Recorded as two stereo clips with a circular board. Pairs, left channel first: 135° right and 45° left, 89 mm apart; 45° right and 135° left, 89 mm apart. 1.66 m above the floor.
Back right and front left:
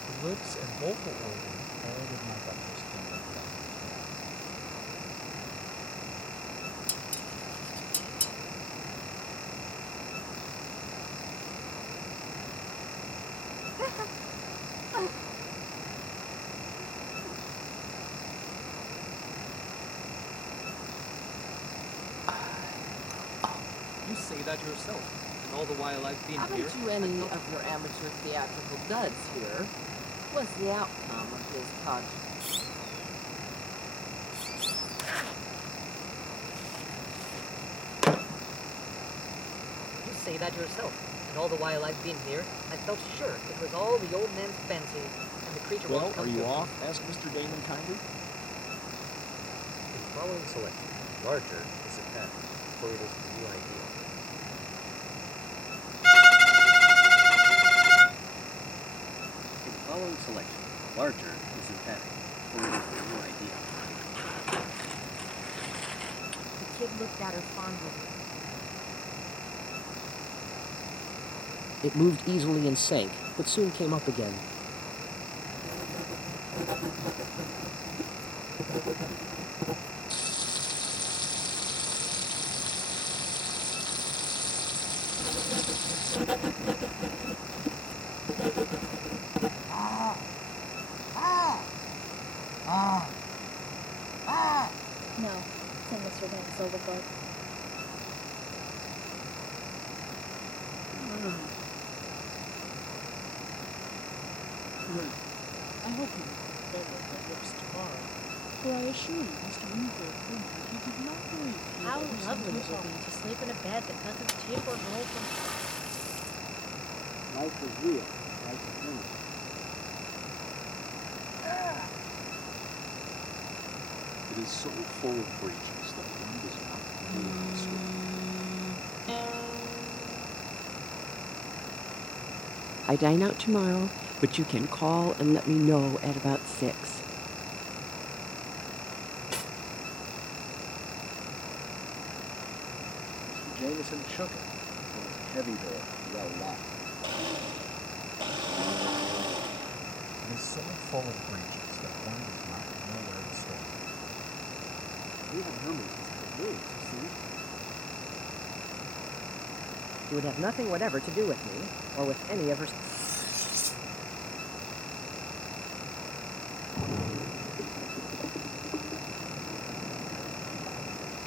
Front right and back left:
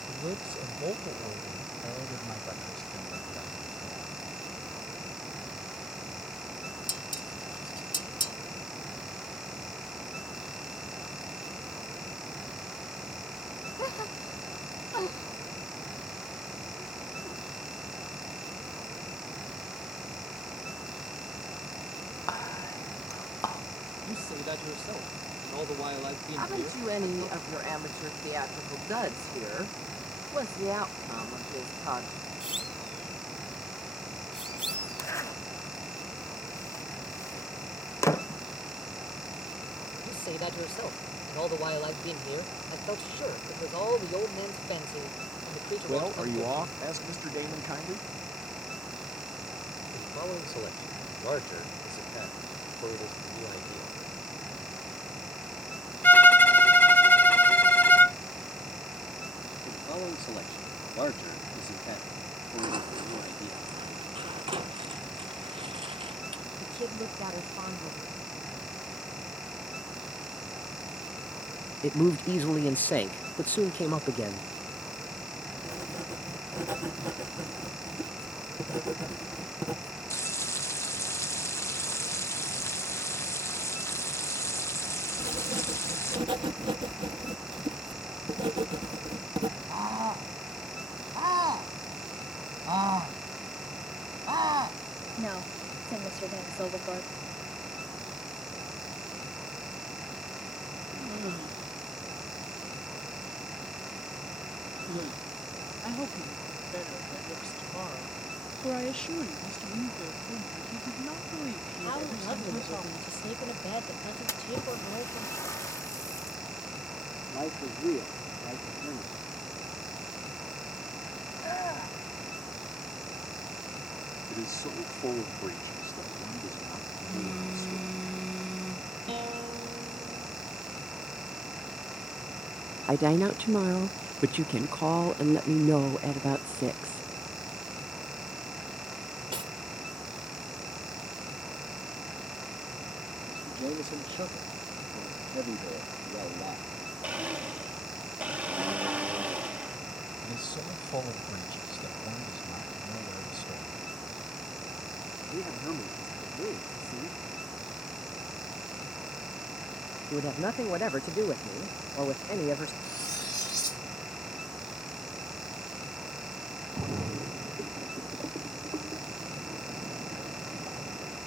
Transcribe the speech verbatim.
grits and vocal organ. Where did my breakfast come from? You say that yourself. And all the while I've been Haven't here... Haven't you any of your amateur theatrical duds here? What's the outcome of his project? You say that yourself. And all the while I've been here, I felt sure it was all the old man's fancy and the creature... Well, are you off? Asked Mister Damon kindly. The following selection, larger, is a pen, for it is the new ideal. The following selection, larger, is a pen, for it is the new ideal. The kid looked at her fondly. It moved easily and sank, but soon came up again. Ah! Ah! Ah! Ah! No, said Mister Van Silverfoot. I hope you will better than this tomorrow. For I assure you, Mister Weaver thinks that he did not believe you. How lovely it would be to sleep in a bed that doesn't take or roll from... Life is real. Life is real. Ah. It is so full of breaches that one does not move the swim. I dine out tomorrow, but you can call and let me know at about six. Jameson shook it. It was heavy there, well locked. It is so full of breaches that one does not know where to start. We have numbers to do, see? It would have nothing whatever to do with me, or with any of her...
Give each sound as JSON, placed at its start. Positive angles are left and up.
{"t": 0.1, "sound": "a man speaking", "azimuth_deg": 135}
{"t": 1.8, "sound": "a man speaking", "azimuth_deg": 40}
{"t": 6.9, "sound": "dishes clattering", "azimuth_deg": -65}
{"t": 13.8, "sound": "a gasp", "azimuth_deg": -10}
{"t": 22.3, "sound": "whispering", "azimuth_deg": 0}
{"t": 24.1, "sound": "a man speaking", "azimuth_deg": 135}
{"t": 26.4, "sound": "a woman speaking", "azimuth_deg": 85}
{"t": 32.4, "sound": "a siren", "azimuth_deg": -45}
{"t": 35.0, "sound": "a zipper", "azimuth_deg": -40}
{"t": 40.0, "sound": "a man speaking", "azimuth_deg": -35}
{"t": 45.9, "sound": "a man speaking", "azimuth_deg": -170}
{"t": 49.9, "sound": "a man speaking", "azimuth_deg": -10}
{"t": 56.0, "sound": "a violin", "azimuth_deg": -50}
{"t": 59.6, "sound": "a man speaking", "azimuth_deg": -25}
{"t": 62.6, "sound": "footsteps", "azimuth_deg": 155}
{"t": 66.6, "sound": "a woman speaking", "azimuth_deg": 155}
{"t": 71.8, "sound": "a man speaking", "azimuth_deg": -115}
{"t": 75.6, "sound": "writing", "azimuth_deg": 80}
{"t": 80.1, "sound": "frying", "azimuth_deg": -100}
{"t": 85.2, "sound": "writing", "azimuth_deg": 125}
{"t": 89.7, "sound": "a scream", "azimuth_deg": 175}
{"t": 95.2, "sound": "a woman speaking", "azimuth_deg": 45}
{"t": 100.9, "sound": "a cough", "azimuth_deg": 165}
{"t": 105.8, "sound": "a woman speaking", "azimuth_deg": -125}
{"t": 111.8, "sound": "a woman speaking", "azimuth_deg": -55}
{"t": 114.3, "sound": "a splash", "azimuth_deg": -60}
{"t": 117.3, "sound": "a man speaking", "azimuth_deg": -110}
{"t": 121.3, "sound": "a shout", "azimuth_deg": -90}
{"t": 124.3, "sound": "a man speaking", "azimuth_deg": 5}
{"t": 127.1, "sound": "a phone buzzing", "azimuth_deg": -130}
{"t": 129.1, "sound": "a guitar", "azimuth_deg": 135}
{"t": 132.8, "sound": "a woman speaking", "azimuth_deg": 115}
{"t": 139.3, "sound": "cutlery clinking", "azimuth_deg": 130}
{"t": 143.3, "sound": "a man speaking", "azimuth_deg": 145}
{"t": 147.0, "sound": "a blender", "azimuth_deg": 65}
{"t": 150.2, "sound": "a man speaking", "azimuth_deg": -10}
{"t": 155.3, "sound": "a man speaking", "azimuth_deg": -105}
{"t": 160.1, "sound": "a man speaking", "azimuth_deg": -10}
{"t": 162.8, "sound": "cutlery clinking", "azimuth_deg": -15}
{"t": 166.8, "sound": "a splash", "azimuth_deg": 170}